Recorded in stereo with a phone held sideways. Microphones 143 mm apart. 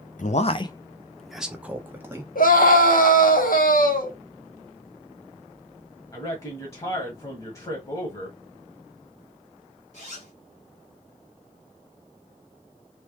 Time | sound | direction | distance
0.2 | a man speaking | 65° left (ahead or behind) | 0.5 m
2.4 | a scream | 85° left | 1.2 m
6.1 | a man speaking | 30° left (ahead or behind) | 1.4 m
9.9 | a zipper | 60° left (ahead or behind) | 2 m